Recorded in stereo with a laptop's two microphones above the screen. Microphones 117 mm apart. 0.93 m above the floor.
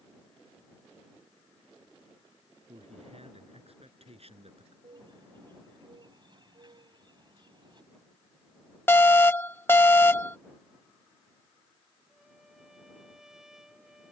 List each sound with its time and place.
2.7 s a man speaking: 60° right (ahead or behind)
4.8 s a bird: 40° right (ahead or behind)
8.9 s an alarm: 20° left (ahead or behind)
12.1 s a trumpet: 5° right (ahead or behind)